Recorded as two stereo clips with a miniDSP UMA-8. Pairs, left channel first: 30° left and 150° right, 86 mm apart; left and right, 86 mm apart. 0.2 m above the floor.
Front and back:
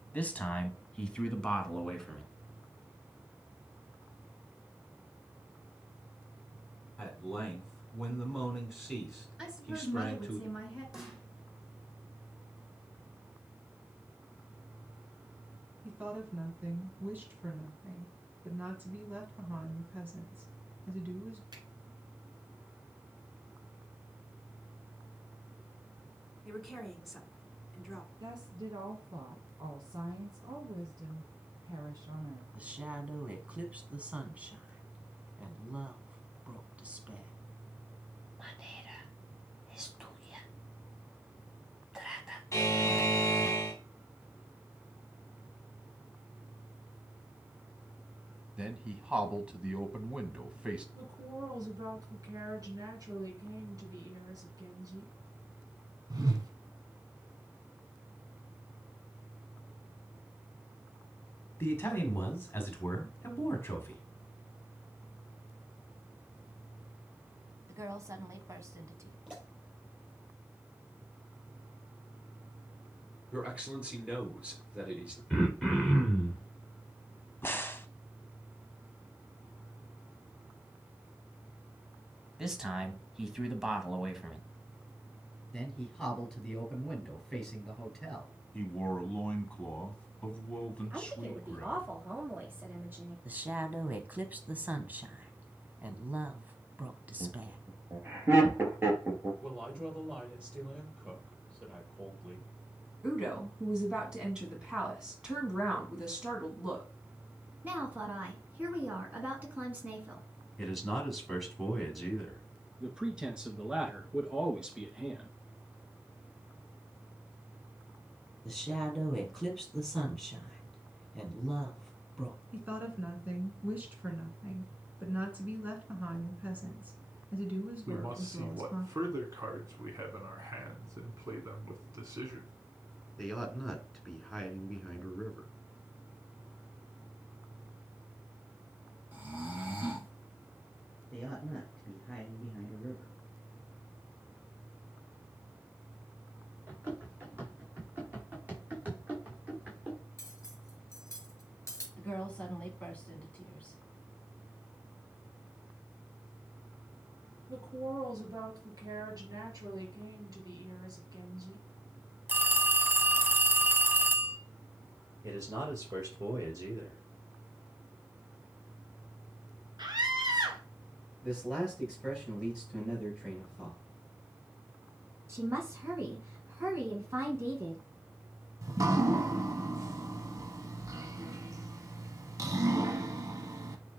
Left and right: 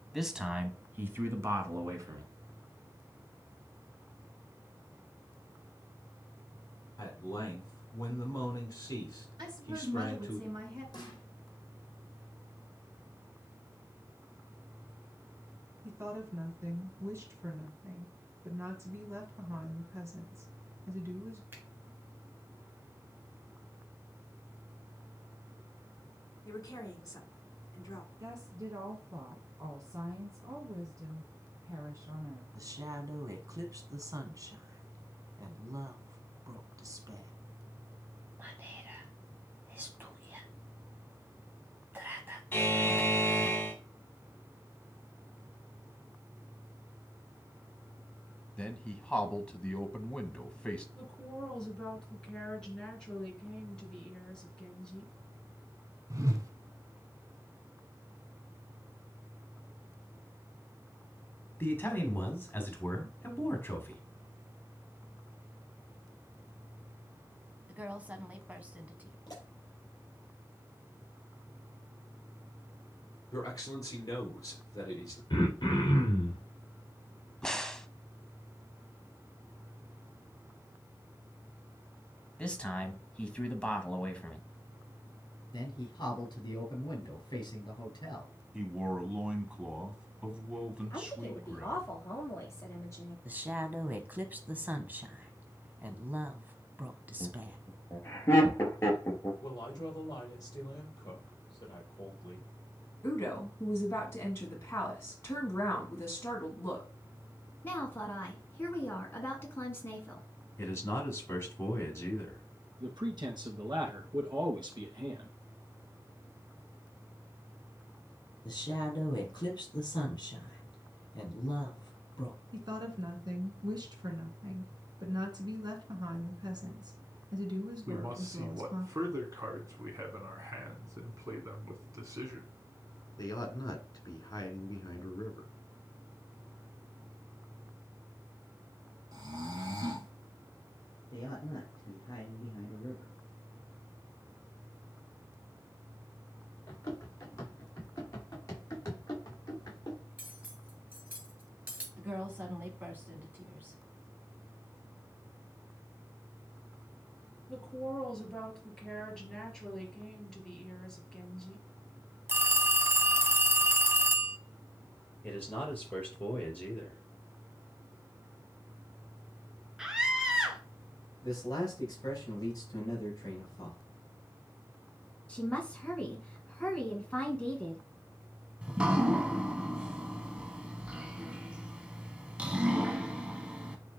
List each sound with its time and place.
0.1 s a man speaking: 5° right, 1.1 m; by 2.3 s 55° right, 1.9 m
7.0 s a man speaking: 120° left, 2.5 m
9.4 s a woman speaking: 75° right, 3.5 m
10.9 s a snare drum: 125° left, 2 m
15.8 s a woman speaking: 105° right, 1.8 m
21.5 s a finger snap: 155° right, 2.5 m
26.4 s a woman speaking: 120° left, 2 m
28.2 s a woman speaking: 130° right, 1.5 m
32.5 s a woman speaking: 85° right, 1.4 m
38.4 s whispering: 80° right, 1.2 m
42.5 s a buzzer: 40° left, 1.3 m
48.6 s a man speaking: 150° left, 1.1 m
51.0 s a woman speaking: 170° left, 3.5 m
56.1 s a whoosh: 125° right, 1.0 m
61.6 s a man speaking: 55° left, 1.4 m
67.7 s a woman speaking: 150° right, 1.1 m
69.3 s a pop: 130° left, 4.5 m
73.3 s a man speaking: 135° left, 3.5 m
75.3 s throat clearing: 125° left, 2.5 m
77.4 s a crack: 15° left, 0.6 m
82.4 s a man speaking: 140° left, 1.2 m
85.5 s a man speaking: 115° left, 3 m
88.5 s a man speaking: 30° right, 1.5 m
90.9 s a woman speaking: 145° left, 4.5 m
93.2 s a woman speaking: 120° right, 1.0 m
97.2 s laughter: 145° left, 3 m
99.4 s a woman speaking: 135° left, 4.5 m
103.0 s a woman speaking: 135° left, 1.7 m
107.6 s a woman speaking: 145° left, 2.5 m
110.6 s a man speaking: 120° left, 1.9 m
112.8 s a man speaking: 70° right, 2.5 m
118.5 s a woman speaking: 120° left, 4 m
122.5 s a woman speaking: 85° right, 2 m
127.9 s a man speaking: 120° right, 2.5 m
133.2 s a man speaking: 115° left, 1.9 m
139.1 s snoring: 90° right, 1.8 m
141.1 s a man speaking: 115° left, 3.5 m
146.7 s running footsteps: 145° left, 5.5 m; by 150.0 s 135° left, 4 m
150.2 s cutlery clinking: 25° right, 2 m
152.0 s a woman speaking: 35° right, 1.7 m
157.5 s a woman speaking: 170° left, 3 m
162.3 s a phone ringing: 115° right, 0.8 m
165.2 s a man speaking: 160° left, 3.5 m
169.8 s a scream: 170° right, 2.5 m
171.2 s a man speaking: 130° left, 4.5 m
175.3 s a woman speaking: 160° left, 2.5 m
178.6 s dripping: 160° right, 0.8 m